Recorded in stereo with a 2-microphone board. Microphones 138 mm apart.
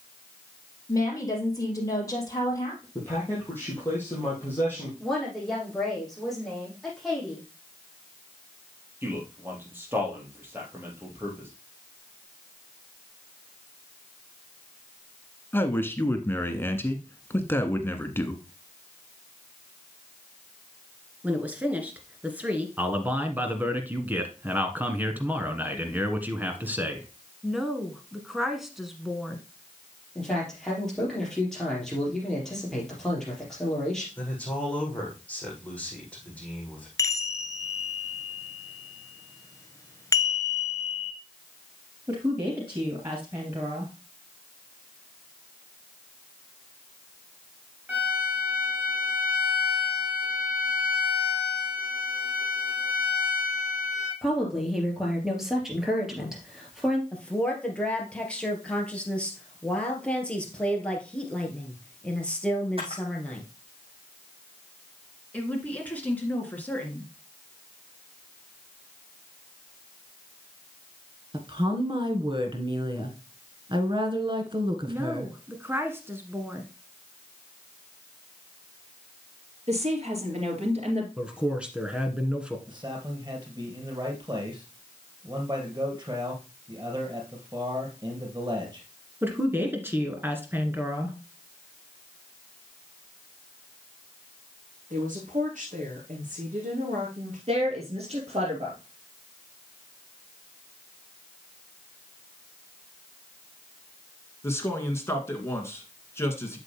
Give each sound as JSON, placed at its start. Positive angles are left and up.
{"t": 0.9, "sound": "a woman speaking", "side_deg": 25, "distance_m": 4.5}
{"t": 3.0, "sound": "a man speaking", "side_deg": 15, "distance_m": 4.0}
{"t": 5.0, "sound": "a woman speaking", "side_deg": 0, "distance_m": 5.5}
{"t": 9.0, "sound": "a man speaking", "side_deg": -15, "distance_m": 3.5}
{"t": 15.5, "sound": "a man speaking", "side_deg": 15, "distance_m": 1.1}
{"t": 21.2, "sound": "a woman speaking", "side_deg": -10, "distance_m": 1.9}
{"t": 22.8, "sound": "a man speaking", "side_deg": -15, "distance_m": 1.3}
{"t": 27.4, "sound": "a woman speaking", "side_deg": 0, "distance_m": 1.2}
{"t": 30.1, "sound": "a man speaking", "side_deg": 5, "distance_m": 4.0}
{"t": 34.2, "sound": "a man speaking", "side_deg": 10, "distance_m": 6.0}
{"t": 37.0, "sound": "a chime", "side_deg": 25, "distance_m": 0.8}
{"t": 42.1, "sound": "a woman speaking", "side_deg": -25, "distance_m": 3.0}
{"t": 47.9, "sound": "a violin", "side_deg": -10, "distance_m": 4.0}
{"t": 54.2, "sound": "a woman speaking", "side_deg": -5, "distance_m": 3.0}
{"t": 57.1, "sound": "a woman speaking", "side_deg": 10, "distance_m": 2.5}
{"t": 62.8, "sound": "a camera shutter", "side_deg": -45, "distance_m": 4.5}
{"t": 65.3, "sound": "a woman speaking", "side_deg": 10, "distance_m": 2.0}
{"t": 71.3, "sound": "a woman speaking", "side_deg": -35, "distance_m": 1.5}
{"t": 74.9, "sound": "a woman speaking", "side_deg": -15, "distance_m": 1.1}
{"t": 79.7, "sound": "a woman speaking", "side_deg": -50, "distance_m": 3.0}
{"t": 81.2, "sound": "a man speaking", "side_deg": -5, "distance_m": 1.4}
{"t": 82.7, "sound": "a man speaking", "side_deg": -35, "distance_m": 3.0}
{"t": 89.2, "sound": "a woman speaking", "side_deg": -15, "distance_m": 1.8}
{"t": 94.9, "sound": "a woman speaking", "side_deg": -65, "distance_m": 4.0}
{"t": 97.5, "sound": "a woman speaking", "side_deg": -50, "distance_m": 3.5}
{"t": 104.4, "sound": "a man speaking", "side_deg": 20, "distance_m": 1.7}